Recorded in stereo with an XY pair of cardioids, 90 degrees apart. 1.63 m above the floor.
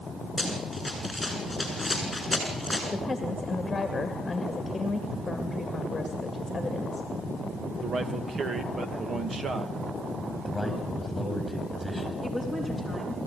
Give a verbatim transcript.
The peasants and the driver unhesitatingly confirmed Trifon Borisovich's evidence. The rifle carried but the one shot. The rifle was lowered to position. It was wintertime.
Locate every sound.
0.4 s running footsteps: 15° left, 5.5 m
2.9 s a woman speaking: 25° left, 2 m
7.8 s a man speaking: 45° right, 2.5 m
10.4 s a man speaking: 5° left, 8.5 m
12.2 s a woman speaking: 15° right, 4.5 m